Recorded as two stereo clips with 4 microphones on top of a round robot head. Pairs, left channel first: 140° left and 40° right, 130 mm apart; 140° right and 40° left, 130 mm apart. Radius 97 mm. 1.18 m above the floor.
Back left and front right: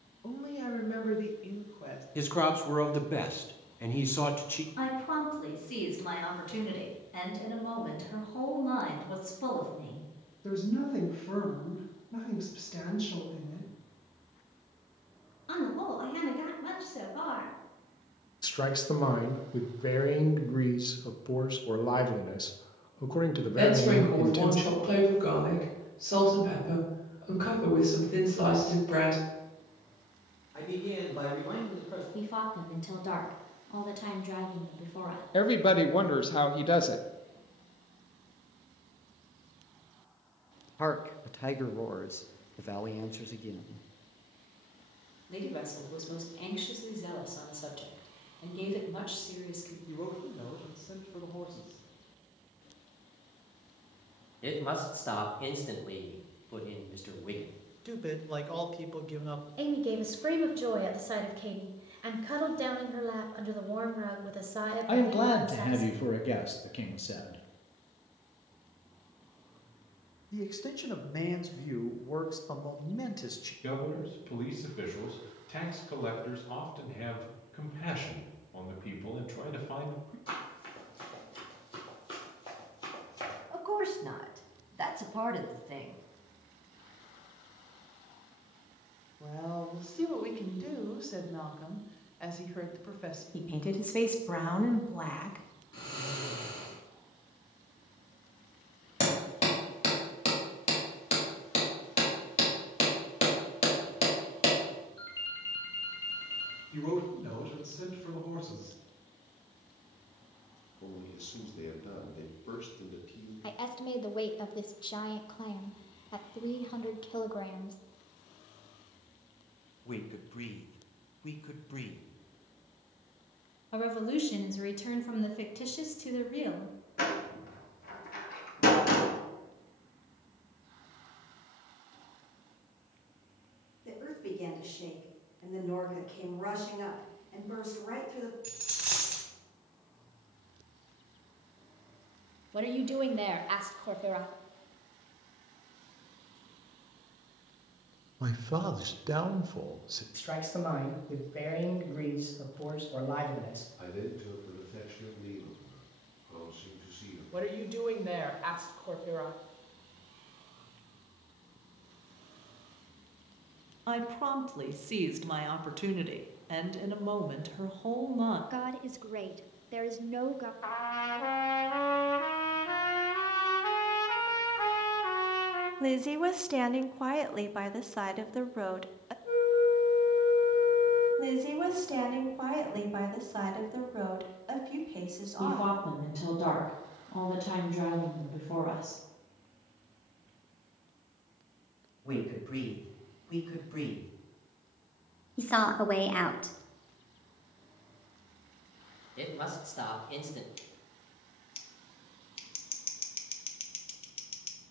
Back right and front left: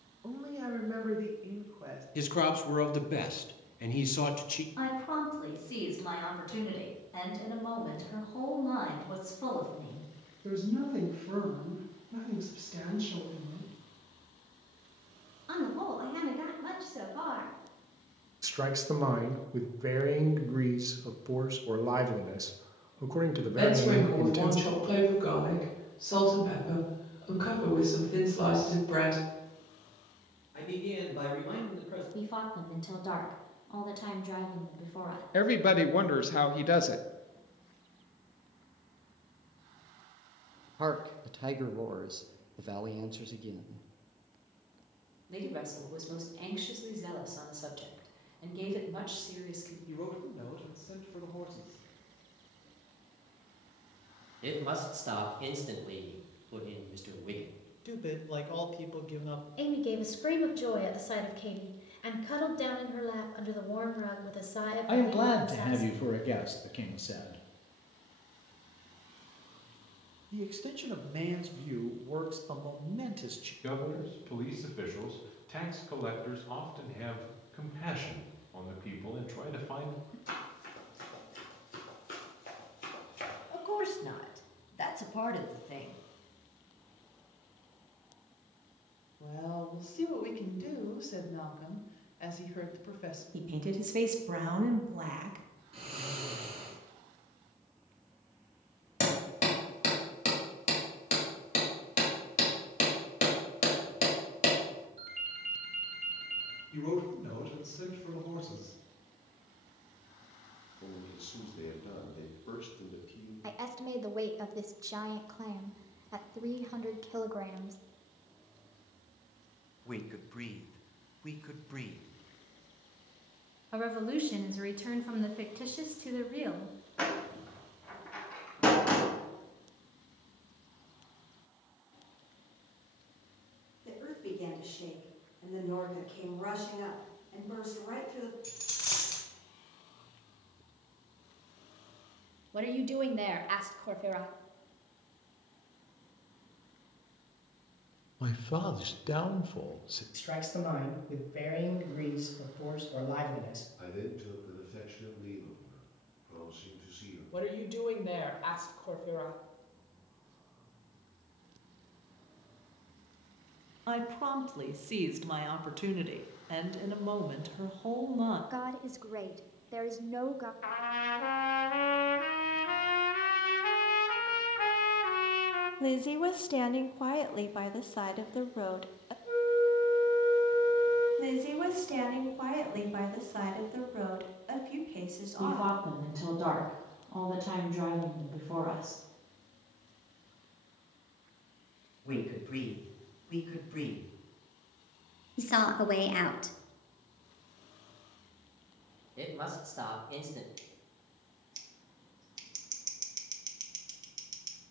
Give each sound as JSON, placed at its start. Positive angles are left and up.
{"t": 0.2, "sound": "a woman speaking", "azimuth_deg": 105, "distance_m": 1.5}
{"t": 2.1, "sound": "a man speaking", "azimuth_deg": -145, "distance_m": 0.8}
{"t": 4.8, "sound": "a woman speaking", "azimuth_deg": 155, "distance_m": 3.0}
{"t": 10.4, "sound": "a woman speaking", "azimuth_deg": 85, "distance_m": 1.6}
{"t": 15.5, "sound": "a woman speaking", "azimuth_deg": 95, "distance_m": 1.9}
{"t": 18.4, "sound": "a man speaking", "azimuth_deg": 95, "distance_m": 1.0}
{"t": 23.6, "sound": "a woman speaking", "azimuth_deg": 160, "distance_m": 3.5}
{"t": 30.5, "sound": "a man speaking", "azimuth_deg": -150, "distance_m": 1.5}
{"t": 32.1, "sound": "a woman speaking", "azimuth_deg": 160, "distance_m": 1.8}
{"t": 35.3, "sound": "a woman speaking", "azimuth_deg": -165, "distance_m": 0.5}
{"t": 40.8, "sound": "a man speaking", "azimuth_deg": 75, "distance_m": 0.7}
{"t": 45.3, "sound": "a woman speaking", "azimuth_deg": 95, "distance_m": 2.0}
{"t": 49.9, "sound": "a man speaking", "azimuth_deg": -170, "distance_m": 1.0}
{"t": 54.4, "sound": "a man speaking", "azimuth_deg": 65, "distance_m": 1.2}
{"t": 57.9, "sound": "a man speaking", "azimuth_deg": -125, "distance_m": 1.0}
{"t": 59.6, "sound": "a woman speaking", "azimuth_deg": -110, "distance_m": 0.8}
{"t": 64.9, "sound": "a man speaking", "azimuth_deg": 180, "distance_m": 0.7}
{"t": 70.3, "sound": "a man speaking", "azimuth_deg": 80, "distance_m": 0.9}
{"t": 73.6, "sound": "a man speaking", "azimuth_deg": 135, "distance_m": 1.8}
{"t": 80.3, "sound": "running footsteps", "azimuth_deg": -165, "distance_m": 3.5}
{"t": 83.5, "sound": "a woman speaking", "azimuth_deg": -115, "distance_m": 1.0}
{"t": 89.2, "sound": "a woman speaking", "azimuth_deg": -135, "distance_m": 1.2}
{"t": 93.3, "sound": "a woman speaking", "azimuth_deg": 60, "distance_m": 1.1}
{"t": 95.7, "sound": "snoring", "azimuth_deg": 85, "distance_m": 2.5}
{"t": 99.0, "sound": "hammering", "azimuth_deg": -175, "distance_m": 1.7}
{"t": 105.0, "sound": "a ringtone", "azimuth_deg": 85, "distance_m": 2.0}
{"t": 106.7, "sound": "a man speaking", "azimuth_deg": 180, "distance_m": 4.0}
{"t": 110.8, "sound": "a man speaking", "azimuth_deg": 175, "distance_m": 1.2}
{"t": 113.4, "sound": "a woman speaking", "azimuth_deg": 95, "distance_m": 0.8}
{"t": 119.8, "sound": "a man speaking", "azimuth_deg": 135, "distance_m": 0.9}
{"t": 123.7, "sound": "a woman speaking", "azimuth_deg": 115, "distance_m": 1.1}
{"t": 127.0, "sound": "a door slam", "azimuth_deg": 135, "distance_m": 1.3}
{"t": 133.8, "sound": "a woman speaking", "azimuth_deg": 170, "distance_m": 3.0}
{"t": 138.4, "sound": "a dropped coin", "azimuth_deg": -110, "distance_m": 1.1}
{"t": 142.5, "sound": "a woman speaking", "azimuth_deg": 5, "distance_m": 0.7}
{"t": 148.2, "sound": "a man speaking", "azimuth_deg": -95, "distance_m": 0.6}
{"t": 150.1, "sound": "a man speaking", "azimuth_deg": -145, "distance_m": 1.7}
{"t": 153.8, "sound": "a man speaking", "azimuth_deg": -170, "distance_m": 4.0}
{"t": 157.3, "sound": "a woman speaking", "azimuth_deg": -115, "distance_m": 0.9}
{"t": 163.9, "sound": "a woman speaking", "azimuth_deg": 0, "distance_m": 0.7}
{"t": 168.5, "sound": "a woman speaking", "azimuth_deg": -25, "distance_m": 0.5}
{"t": 170.6, "sound": "a trumpet", "azimuth_deg": -150, "distance_m": 0.6}
{"t": 175.8, "sound": "a woman speaking", "azimuth_deg": -120, "distance_m": 0.5}
{"t": 179.2, "sound": "a flute", "azimuth_deg": -175, "distance_m": 1.7}
{"t": 181.2, "sound": "a woman speaking", "azimuth_deg": 20, "distance_m": 1.3}
{"t": 185.4, "sound": "a woman speaking", "azimuth_deg": 105, "distance_m": 1.6}
{"t": 192.0, "sound": "a man speaking", "azimuth_deg": -155, "distance_m": 2.5}
{"t": 195.4, "sound": "a woman speaking", "azimuth_deg": -140, "distance_m": 0.7}
{"t": 199.2, "sound": "a man speaking", "azimuth_deg": 110, "distance_m": 1.5}
{"t": 200.6, "sound": "scissors", "azimuth_deg": 100, "distance_m": 0.9}